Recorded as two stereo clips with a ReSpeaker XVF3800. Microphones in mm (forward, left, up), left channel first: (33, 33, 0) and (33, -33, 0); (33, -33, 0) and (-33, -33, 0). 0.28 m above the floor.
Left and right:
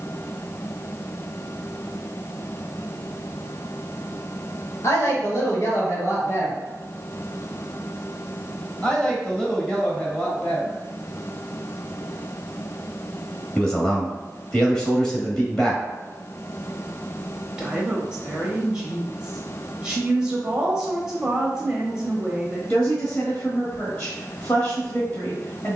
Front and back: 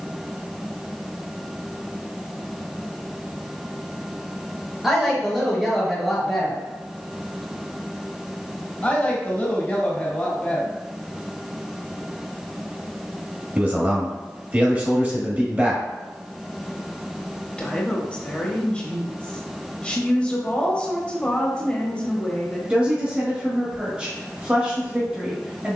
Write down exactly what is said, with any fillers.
I like the little yellowhead a lot better. I like the little yellowhead a lot better. He was alone. The other soldiers had been beaten back. Diva was very ingenious. She used up all sorts of odds and ends in a way that Josie descended from her perch, flushed with victory, and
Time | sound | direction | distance
4.8 | a woman speaking | 90° left | 1.3 m
8.8 | a woman speaking | 25° left | 1.3 m
13.6 | a man speaking | 155° left | 1.2 m
17.6 | a woman speaking | 35° right | 0.9 m
22.7 | a woman speaking | 130° left | 1.2 m